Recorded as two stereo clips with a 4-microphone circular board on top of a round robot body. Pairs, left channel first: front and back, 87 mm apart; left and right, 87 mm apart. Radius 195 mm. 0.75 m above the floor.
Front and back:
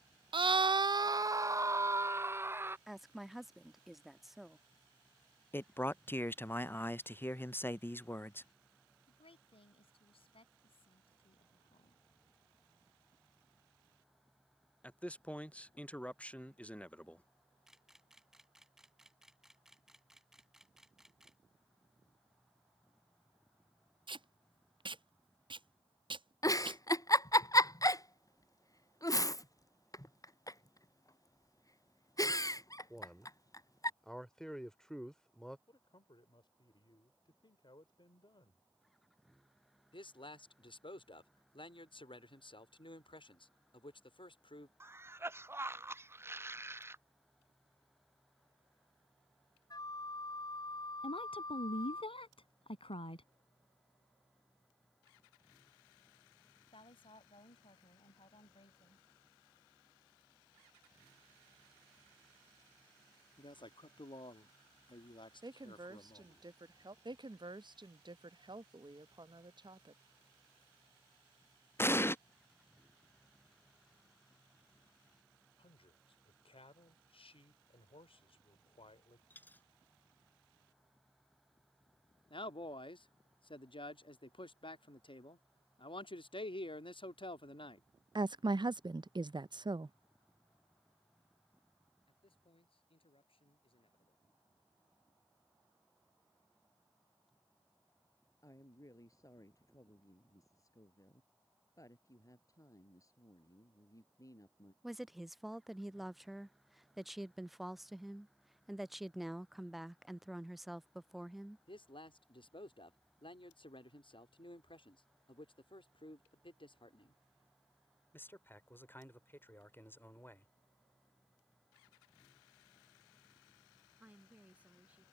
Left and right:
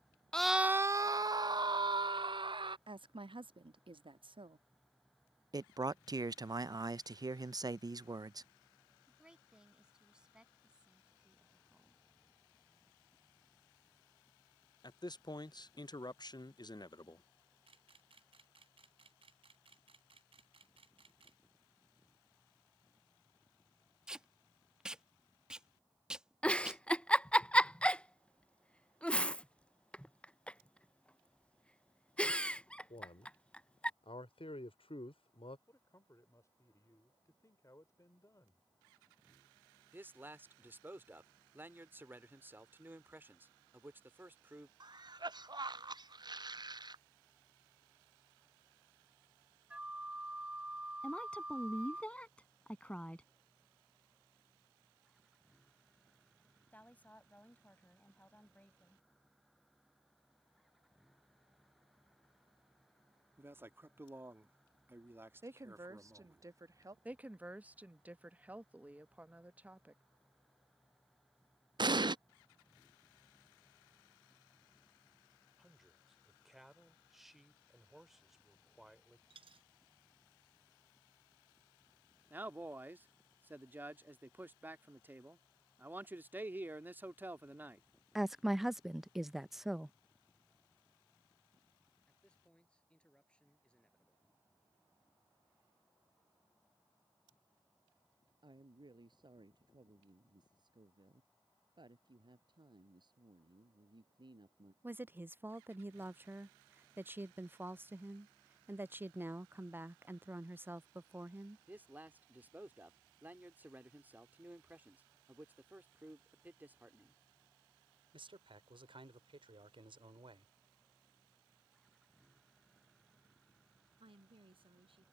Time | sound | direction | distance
0.3 | a scream | 170° left | ?
2.9 | a woman speaking | 95° right | ?
5.5 | a man speaking | 60° right | ?
9.1 | a woman speaking | 10° right | ?
14.8 | a man speaking | 70° left | ?
17.7 | a camera shutter | 95° right | ?
24.1 | tape being pulled | 170° right | ?
26.4 | a giggle | 20° left | ?
32.9 | a man speaking | 85° left | ?
35.7 | a man speaking | 35° left | ?
39.9 | a man speaking | 20° right | ?
44.8 | a cough | 120° right | ?
49.7 | a flute | 15° right | ?
51.0 | a woman speaking | 15° left | ?
56.7 | a woman speaking | 15° left | ?
63.4 | a man speaking | 25° right | ?
65.4 | a woman speaking | 140° right | ?
67.0 | a woman speaking | 160° right | ?
71.8 | an explosion | 65° right | ?
75.6 | a man speaking | straight ahead | ?
79.3 | a dropped coin | 70° right | ?
82.3 | a man speaking | 20° right | ?
88.2 | a woman speaking | 175° right | ?
92.1 | a man speaking | 10° left | ?
98.4 | a woman speaking | 55° right | ?
104.8 | a woman speaking | 95° right | ?
111.7 | a man speaking | 20° right | ?
118.1 | a man speaking | 70° right | ?
124.0 | a woman speaking | 105° right | ?